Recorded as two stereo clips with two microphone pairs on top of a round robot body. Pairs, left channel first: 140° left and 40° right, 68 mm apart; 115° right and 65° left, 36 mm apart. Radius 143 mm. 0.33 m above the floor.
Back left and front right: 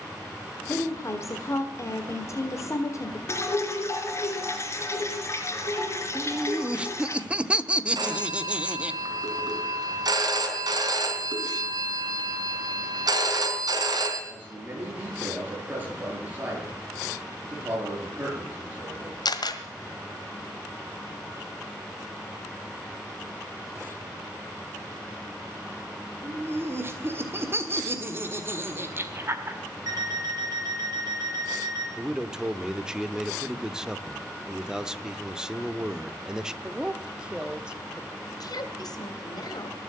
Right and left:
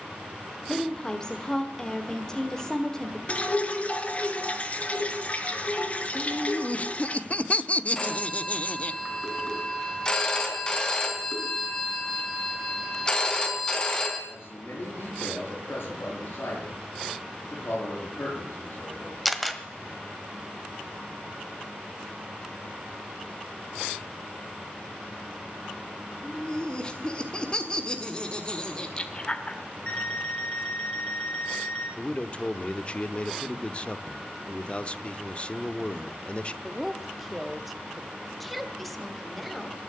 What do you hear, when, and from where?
0.7 s a woman speaking: straight behind, 1.7 m
3.3 s dripping: 165° right, 2.5 m
6.2 s laughter: 95° right, 1.2 m
8.0 s a phone ringing: 50° right, 3.5 m
14.3 s a man speaking: 100° right, 7.5 m
19.2 s a camera shutter: 155° left, 1.6 m
26.2 s laughter: 65° right, 1.9 m
29.9 s an alarm clock: 65° right, 6.5 m
32.0 s a man speaking: 100° right, 1.0 m
36.6 s a woman speaking: 30° right, 1.3 m
38.3 s a woman speaking: 160° left, 2.5 m